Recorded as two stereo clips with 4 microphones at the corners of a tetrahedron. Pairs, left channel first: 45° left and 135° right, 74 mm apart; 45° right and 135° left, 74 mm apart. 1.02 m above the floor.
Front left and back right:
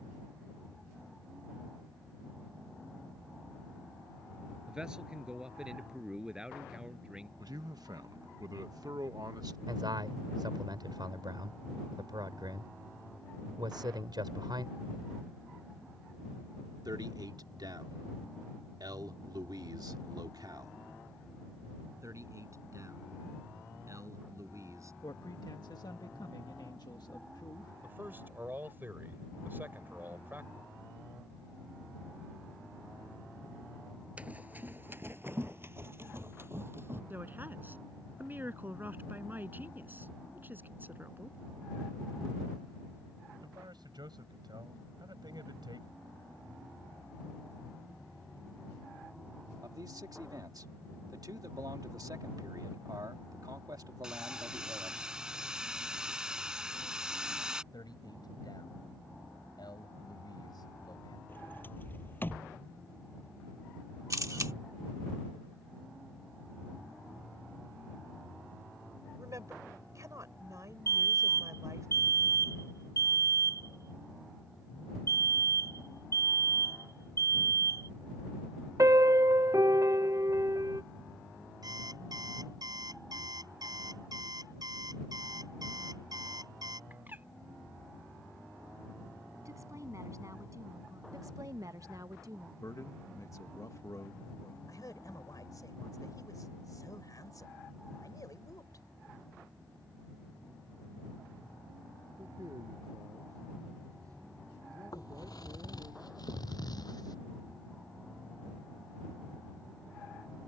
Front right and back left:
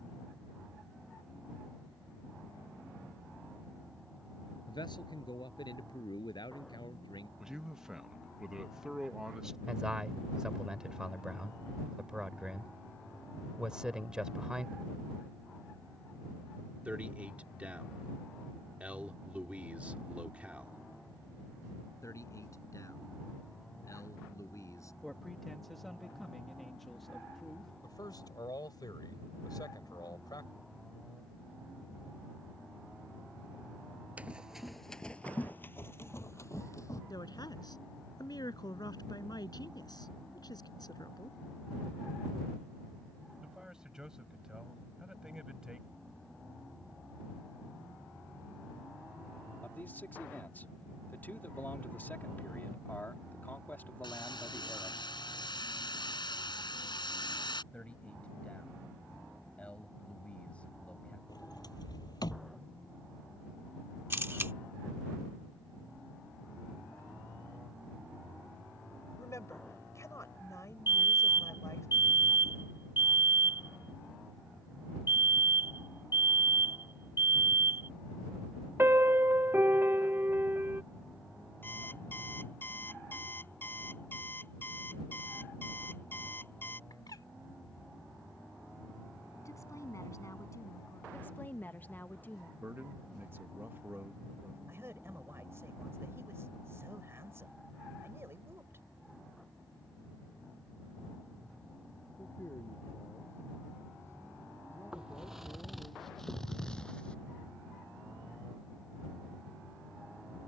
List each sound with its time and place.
4.7 s a man speaking: 55° right
7.4 s a man speaking: 145° right
9.7 s a man speaking: 145° right
16.9 s a man speaking: 155° right
22.0 s a man speaking: 90° right
25.0 s a man speaking: 40° left
27.8 s a man speaking: 75° right
34.2 s running footsteps: 175° left; by 37.0 s 85° right
37.1 s a woman speaking: 75° right
43.4 s a man speaking: 145° right
49.6 s a man speaking: 110° right
54.0 s hammering: 55° right
57.7 s a man speaking: 25° left
61.3 s a sliding door: 20° right
64.1 s a camera shutter: 170° right
69.2 s a woman speaking: 95° right
70.9 s a fire alarm: 80° left
78.8 s a piano: 170° right
81.6 s an alarm clock: 110° right
86.9 s a bird: 75° right
89.5 s a woman speaking: 95° right
91.1 s a woman speaking: 105° right
92.6 s a man speaking: 80° left
94.7 s a man speaking: 80° left
102.2 s a man speaking: 100° right
104.9 s footsteps: 60° left; by 107.2 s 30° left